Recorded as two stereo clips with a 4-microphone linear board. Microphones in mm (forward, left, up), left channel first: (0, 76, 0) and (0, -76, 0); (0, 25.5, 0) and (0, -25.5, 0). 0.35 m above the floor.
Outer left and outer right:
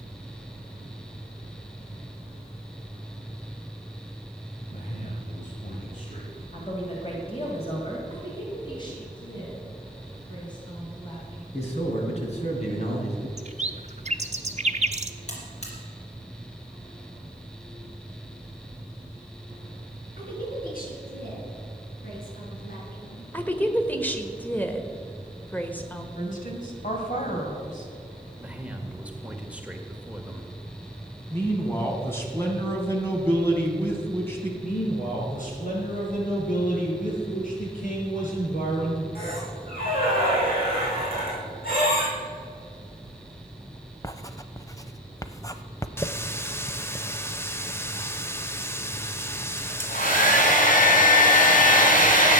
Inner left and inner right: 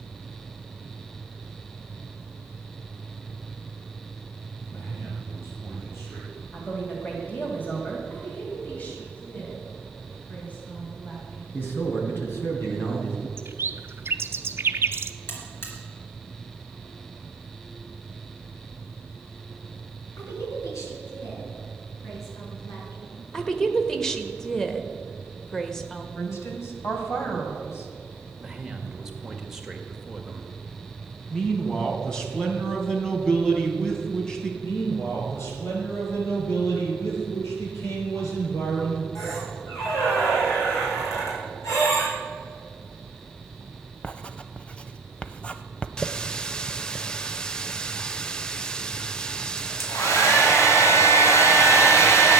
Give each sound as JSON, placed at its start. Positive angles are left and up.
{"t": 4.7, "sound": "a man speaking", "side_deg": 55, "distance_m": 2.0}
{"t": 6.5, "sound": "a woman speaking", "side_deg": 45, "distance_m": 2.5}
{"t": 8.1, "sound": "a woman speaking", "side_deg": 30, "distance_m": 3.5}
{"t": 11.5, "sound": "a man speaking", "side_deg": 45, "distance_m": 3.5}
{"t": 13.4, "sound": "a bird", "side_deg": -45, "distance_m": 0.7}
{"t": 15.3, "sound": "a buzzer", "side_deg": 50, "distance_m": 3.0}
{"t": 20.2, "sound": "a woman speaking", "side_deg": 70, "distance_m": 5.0}
{"t": 23.3, "sound": "a woman speaking", "side_deg": 10, "distance_m": 1.2}
{"t": 26.1, "sound": "a woman speaking", "side_deg": 60, "distance_m": 3.0}
{"t": 28.4, "sound": "a man speaking", "side_deg": -10, "distance_m": 1.5}
{"t": 31.3, "sound": "a man speaking", "side_deg": 15, "distance_m": 2.5}
{"t": 34.6, "sound": "a man speaking", "side_deg": 60, "distance_m": 6.0}
{"t": 39.1, "sound": "a squeak", "side_deg": 80, "distance_m": 6.0}
{"t": 44.0, "sound": "writing", "side_deg": 20, "distance_m": 0.7}
{"t": 46.0, "sound": "a running tap", "side_deg": 15, "distance_m": 0.6}
{"t": 49.6, "sound": "a hair dryer", "side_deg": 65, "distance_m": 2.0}